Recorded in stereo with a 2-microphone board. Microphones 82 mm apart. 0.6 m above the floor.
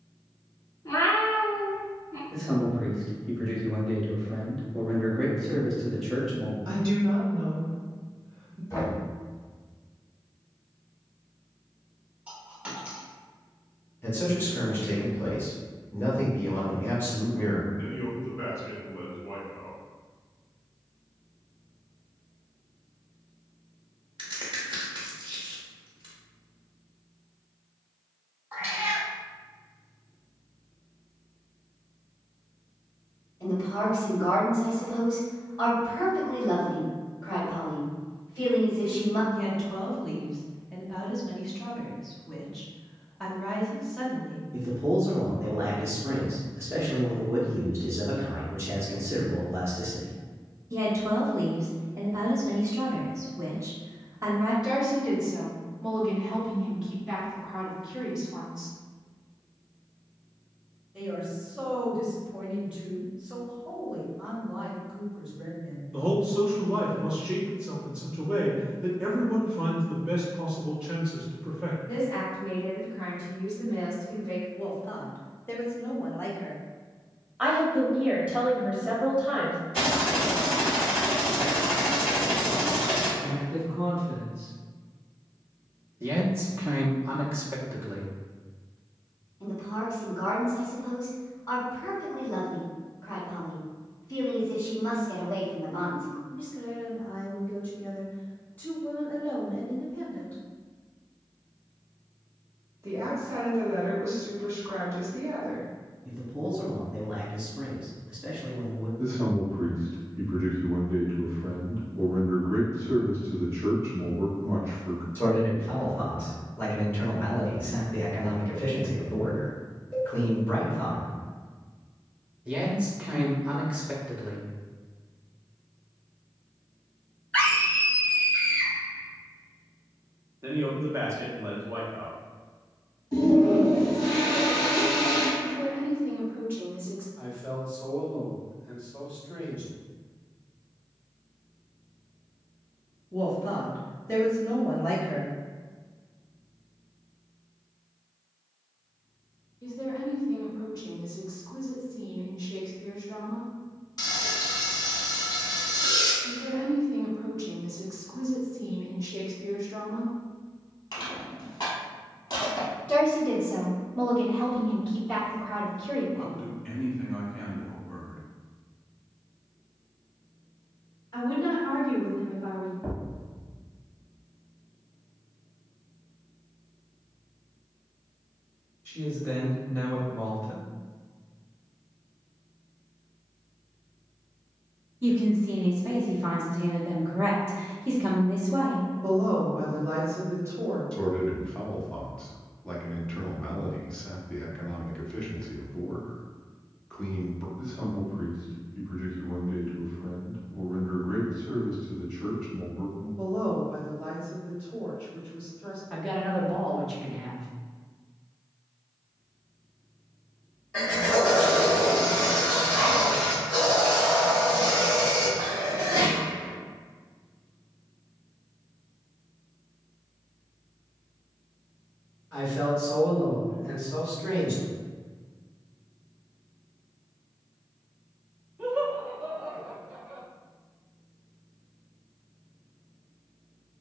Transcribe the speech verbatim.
This humble priest, introduced me one day to a friend, will render great service to the church and will I do not know. Had such a skirmish taken place, nothing beyond an absolute miracle. Then he opened the basket and let his wife out. And the parks and gardens, I suppose, are perfectly lovely, cried Polly, feeling as if she must. He had twelve leaves and about as many strawberries, which, on rising suddenly. If the poles are long, they will act as springs, especially when the wood used is of a kind which has considerable elasticity. He had twelve leaves and about as many strawberries, which, on rising. Darcy did so, Mulligan helping him keep back the crowd of curious ones. They are so disappointing too, so wholly unlike Cooper's Red Men. The whole social life must shape itself in such a way that everyone finds the best possible chances to perfect. This act made it a crime to use the males to convict. Wolf thought there was no one like her. I have been near telling her several times. Active confidence. The ants came unexpectedly. And the parks and gardens, I suppose, are perfectly lovely, cried Polly, feeling as if she must get away from the bonds and. Miss Clare and I would go together, two women alone and independent. The outside of the letter was superscribed as the other. If the poles are long, they will act as springs, especially when the wood. This humble priest, he produced you one day to a friend, will render great service to the church and will work much for. Sordid and foul thoughts, like an internal malady, sap the economic efficiency of the worker. Clean, bright thought. The ants came unexpectedly. Then he opened the basket and let his wife out. Is there anything approaching this ex- I felt so alone and so strange. Wolf thought there was no one like her. Is there anything approaching this exquisite scene in Shakespeare's drama? Is there anything approaching this exquisite scene in Shakespeare's drama? Darcy did so, Mulligan helping him keep back the crowd of curious. I'll do anything I can to help Bernard. I would not argue with him if I were you. She is then now at Malta. You can see in his face he finds the tale of them correct. He's coming this way. Below, by the lights of the torch. Sordid and foul thoughts, like an internal malady, sap the economic efficiency of the worker. Clean. This humble priest, he produced you one day to a friend, will render great service to the church and will work. Below, by the lights of the torch, which was thrust. I've got another ball which you can have. I felt so alone and so strange.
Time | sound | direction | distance
0.8 | a cat meowing | 40° left (ahead or behind) | 0.7 m
2.3 | a man speaking | 5° left (ahead or behind) | 0.8 m
6.7 | a woman speaking | 50° right (ahead or behind) | 1.5 m
8.7 | knocking | 35° left (ahead or behind) | 1.0 m
12.3 | a dropped coin | 15° right (ahead or behind) | 0.9 m
14.0 | a man speaking | 25° left (ahead or behind) | 0.8 m
17.8 | a man speaking | 35° left (ahead or behind) | 1.0 m
24.2 | a crack | 70° right (ahead or behind) | 0.8 m
28.5 | a cat meowing | 25° right (ahead or behind) | 0.7 m
33.4 | a woman speaking | 40° left (ahead or behind) | 2.0 m
39.3 | a woman speaking | 5° left (ahead or behind) | 0.9 m
44.5 | a man speaking | 30° right (ahead or behind) | 0.6 m
50.7 | a woman speaking | 35° right (ahead or behind) | 1.0 m
54.6 | a woman speaking | 10° right (ahead or behind) | 1.3 m
60.9 | a woman speaking | 10° right (ahead or behind) | 1.4 m
65.9 | a man speaking | 10° right (ahead or behind) | 1.1 m
71.9 | a woman speaking | 35° left (ahead or behind) | 1.8 m
74.5 | a woman speaking | 25° left (ahead or behind) | 0.6 m
77.4 | a woman speaking | 15° right (ahead or behind) | 0.9 m
79.7 | typing on a keyboard | 15° left (ahead or behind) | 1.9 m
83.2 | a man speaking | 30° right (ahead or behind) | 1.2 m
86.0 | a man speaking | 30° right (ahead or behind) | 0.6 m
89.4 | a woman speaking | 40° left (ahead or behind) | 1.3 m
96.3 | a woman speaking | 25° left (ahead or behind) | 1.7 m
102.8 | a woman speaking | 35° right (ahead or behind) | 0.9 m
106.0 | a man speaking | 15° right (ahead or behind) | 1.1 m
109.0 | a man speaking | 30° right (ahead or behind) | 1.2 m
115.2 | a man speaking | 25° left (ahead or behind) | 1.1 m
119.9 | a cowbell | 20° left (ahead or behind) | 1.4 m
122.5 | a man speaking | 15° right (ahead or behind) | 0.8 m
127.3 | a scream | 15° left (ahead or behind) | 0.7 m
130.4 | a man speaking | 35° right (ahead or behind) | 0.7 m
133.1 | a toilet flushing | 45° left (ahead or behind) | 1.9 m
135.4 | a woman speaking | 25° right (ahead or behind) | 0.7 m
137.2 | a man speaking | 20° left (ahead or behind) | 1.7 m
143.1 | a woman speaking | 45° left (ahead or behind) | 1.7 m
149.6 | a woman speaking | 45° left (ahead or behind) | 1.7 m
154.0 | frying | 50° left (ahead or behind) | 0.6 m
156.2 | a woman speaking | 40° right (ahead or behind) | 0.8 m
160.9 | crushing | 55° left (ahead or behind) | 1.8 m
162.9 | a woman speaking | 20° left (ahead or behind) | 1.8 m
166.2 | a man speaking | 5° left (ahead or behind) | 0.9 m
171.1 | a woman speaking | 50° left (ahead or behind) | 1.8 m
172.8 | a thud | 5° left (ahead or behind) | 0.9 m
178.8 | a man speaking | 15° left (ahead or behind) | 0.8 m
185.0 | a woman speaking | 25° right (ahead or behind) | 0.8 m
189.0 | a woman speaking | 35° right (ahead or behind) | 0.8 m
190.9 | a man speaking | 10° left (ahead or behind) | 0.5 m
197.6 | a man speaking | 5° left (ahead or behind) | 1.6 m
203.2 | a woman speaking | 20° left (ahead or behind) | 1.8 m
205.9 | a man speaking | 5° left (ahead or behind) | 0.7 m
210.7 | a drill | 15° left (ahead or behind) | 2.0 m
215.4 | dishes clattering | 40° right (ahead or behind) | 1.0 m
222.3 | a man speaking | 15° left (ahead or behind) | 1.3 m
228.6 | laughter | 15° right (ahead or behind) | 0.6 m